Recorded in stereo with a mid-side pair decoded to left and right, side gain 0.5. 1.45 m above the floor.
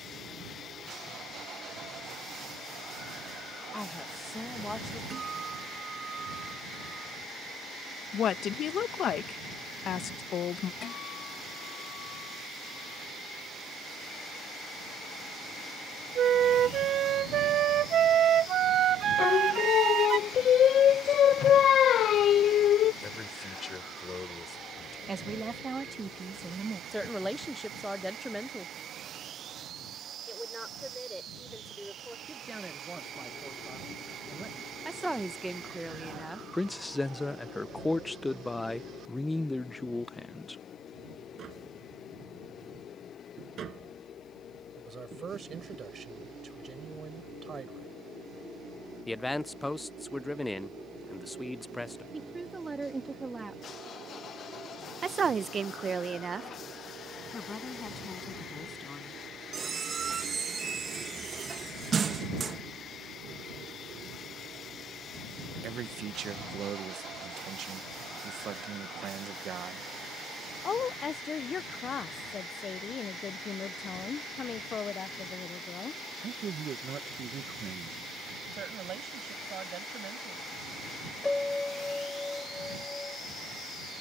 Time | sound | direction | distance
3.7 | a woman speaking | 20° left | ?
5.1 | a guitar | 35° right | ?
8.1 | a woman speaking | 55° left | ?
10.8 | a guitar | 60° left | ?
16.1 | a flute | 60° right | ?
19.2 | singing | 60° left | ?
23.0 | a man speaking | 35° left | ?
25.1 | a woman speaking | 25° right | ?
26.9 | a woman speaking | straight ahead | ?
30.3 | a woman speaking | straight ahead | ?
32.3 | a man speaking | 15° right | ?
34.9 | a woman speaking | 5° right | ?
36.5 | a man speaking | 20° left | ?
41.4 | tapping | 50° right | ?
44.8 | a man speaking | 40° right | ?
49.1 | a man speaking | 15° left | ?
52.1 | a woman speaking | 20° right | ?
55.0 | a woman speaking | 35° right | ?
57.3 | a woman speaking | 35° left | ?
59.5 | a squeak | 40° right | ?
65.6 | a man speaking | 55° right | ?
70.6 | a woman speaking | 45° left | ?
76.2 | a man speaking | 50° right | ?
78.5 | a woman speaking | 55° right | ?
81.2 | a piano | 20° left | ?